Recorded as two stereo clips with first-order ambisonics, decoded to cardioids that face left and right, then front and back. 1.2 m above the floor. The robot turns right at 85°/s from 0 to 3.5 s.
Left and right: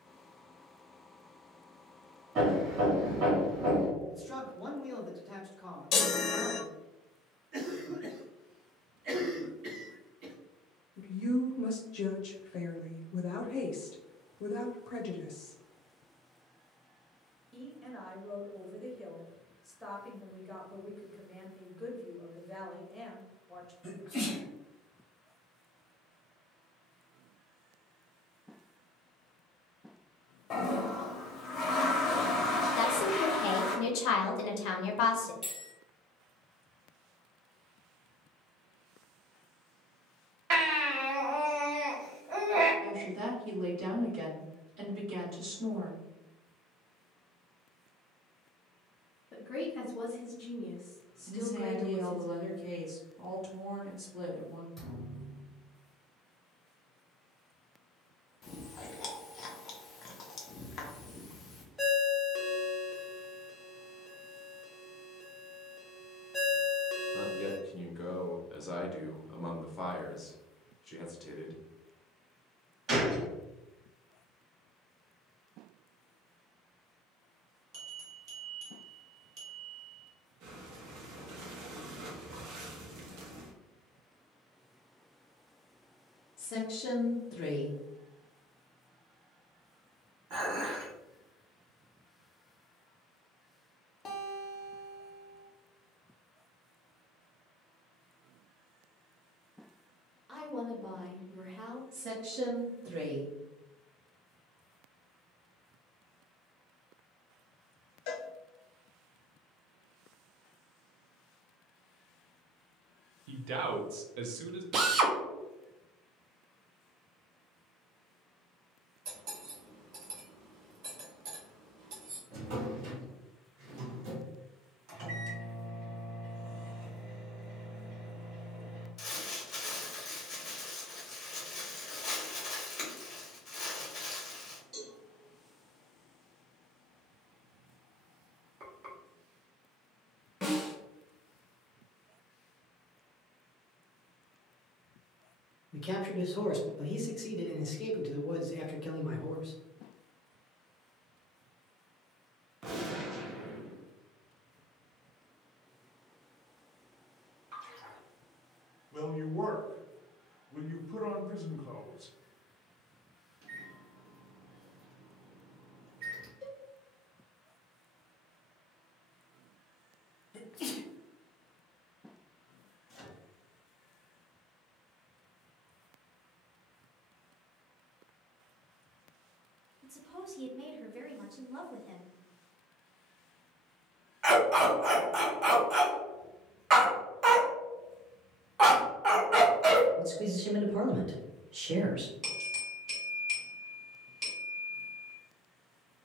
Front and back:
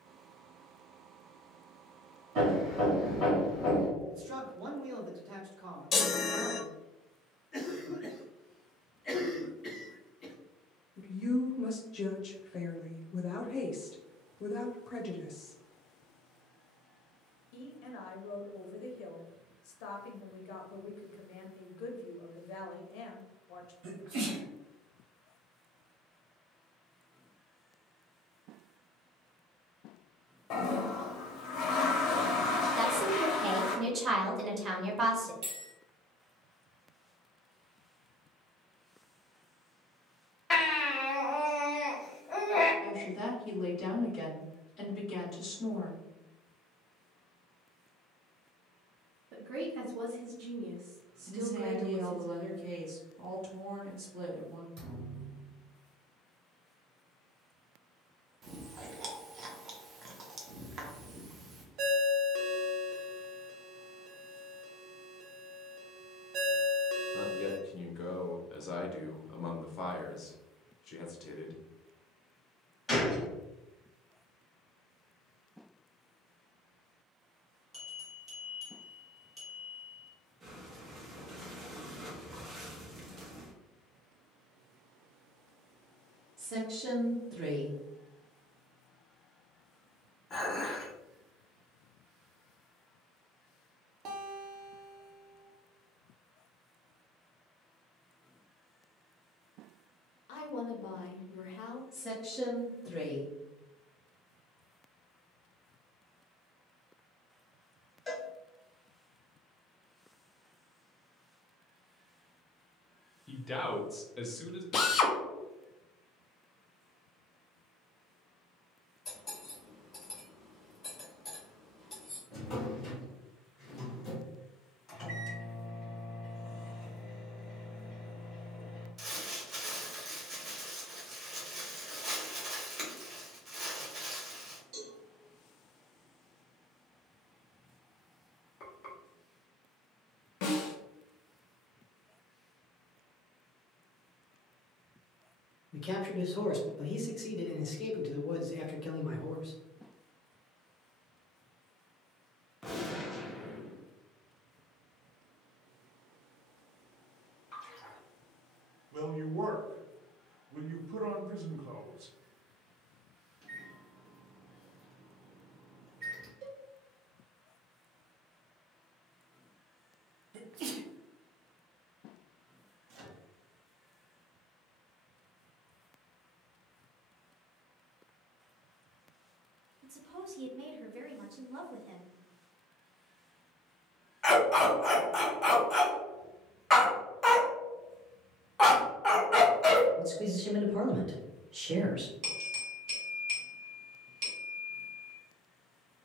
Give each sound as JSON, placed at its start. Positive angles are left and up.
{"t": 2.4, "sound": "hammering", "azimuth_deg": -150, "distance_m": 1.3}
{"t": 4.1, "sound": "a man speaking", "azimuth_deg": 175, "distance_m": 1.2}
{"t": 5.9, "sound": "a chime", "azimuth_deg": 55, "distance_m": 0.6}
{"t": 7.5, "sound": "a cough", "azimuth_deg": -65, "distance_m": 1.1}
{"t": 11.0, "sound": "a woman speaking", "azimuth_deg": 55, "distance_m": 0.5}
{"t": 17.5, "sound": "a woman speaking", "azimuth_deg": -5, "distance_m": 0.8}
{"t": 23.8, "sound": "a sneeze", "azimuth_deg": 165, "distance_m": 1.4}
{"t": 30.5, "sound": "a toilet flushing", "azimuth_deg": 35, "distance_m": 0.6}
{"t": 32.8, "sound": "a woman speaking", "azimuth_deg": 115, "distance_m": 0.7}
{"t": 35.4, "sound": "a bell", "azimuth_deg": -170, "distance_m": 1.1}
{"t": 40.5, "sound": "a baby crying", "azimuth_deg": -80, "distance_m": 1.4}
{"t": 42.8, "sound": "a woman speaking", "azimuth_deg": -65, "distance_m": 1.3}
{"t": 49.3, "sound": "a woman speaking", "azimuth_deg": 150, "distance_m": 0.6}
{"t": 51.2, "sound": "a woman speaking", "azimuth_deg": 175, "distance_m": 1.5}
{"t": 54.8, "sound": "a thud", "azimuth_deg": -175, "distance_m": 1.7}
{"t": 58.4, "sound": "chewing", "azimuth_deg": 140, "distance_m": 0.6}
{"t": 61.8, "sound": "a ringtone", "azimuth_deg": 175, "distance_m": 0.5}
{"t": 67.1, "sound": "a man speaking", "azimuth_deg": 30, "distance_m": 0.6}
{"t": 72.9, "sound": "a gunshot", "azimuth_deg": -75, "distance_m": 1.1}
{"t": 77.7, "sound": "a bell", "azimuth_deg": -100, "distance_m": 1.4}
{"t": 80.4, "sound": "breathing", "azimuth_deg": -115, "distance_m": 0.8}
{"t": 86.4, "sound": "a woman speaking", "azimuth_deg": 135, "distance_m": 0.6}
{"t": 90.3, "sound": "dishes clattering", "azimuth_deg": -75, "distance_m": 1.7}
{"t": 94.0, "sound": "a guitar", "azimuth_deg": 145, "distance_m": 0.6}
{"t": 100.3, "sound": "a woman speaking", "azimuth_deg": -5, "distance_m": 0.7}
{"t": 101.9, "sound": "a woman speaking", "azimuth_deg": -90, "distance_m": 0.9}
{"t": 108.1, "sound": "a cowbell", "azimuth_deg": 80, "distance_m": 0.5}
{"t": 113.3, "sound": "a man speaking", "azimuth_deg": -80, "distance_m": 0.6}
{"t": 114.7, "sound": "a drill", "azimuth_deg": -50, "distance_m": 0.5}
{"t": 119.0, "sound": "cutlery clinking", "azimuth_deg": -75, "distance_m": 1.7}
{"t": 122.3, "sound": "a drawer", "azimuth_deg": -80, "distance_m": 1.7}
{"t": 124.9, "sound": "a microwave", "azimuth_deg": -75, "distance_m": 1.5}
{"t": 129.0, "sound": "crumpling", "azimuth_deg": 130, "distance_m": 1.0}
{"t": 134.7, "sound": "a cowbell", "azimuth_deg": -155, "distance_m": 1.7}
{"t": 138.6, "sound": "frying", "azimuth_deg": -45, "distance_m": 1.0}
{"t": 140.4, "sound": "a snare drum", "azimuth_deg": 10, "distance_m": 0.7}
{"t": 145.7, "sound": "a man speaking", "azimuth_deg": 40, "distance_m": 0.7}
{"t": 152.6, "sound": "a gunshot", "azimuth_deg": -90, "distance_m": 0.5}
{"t": 157.5, "sound": "a splash", "azimuth_deg": -60, "distance_m": 1.5}
{"t": 158.9, "sound": "a woman speaking", "azimuth_deg": 175, "distance_m": 0.8}
{"t": 163.4, "sound": "a microwave", "azimuth_deg": -115, "distance_m": 0.9}
{"t": 166.4, "sound": "a cowbell", "azimuth_deg": 165, "distance_m": 0.8}
{"t": 170.3, "sound": "a sneeze", "azimuth_deg": 150, "distance_m": 0.6}
{"t": 172.9, "sound": "a microwave", "azimuth_deg": 170, "distance_m": 0.9}
{"t": 179.8, "sound": "a woman speaking", "azimuth_deg": -165, "distance_m": 0.9}
{"t": 184.2, "sound": "a dog barking", "azimuth_deg": -70, "distance_m": 0.9}
{"t": 190.0, "sound": "a man speaking", "azimuth_deg": -125, "distance_m": 1.1}
{"t": 192.2, "sound": "a bell", "azimuth_deg": -165, "distance_m": 1.6}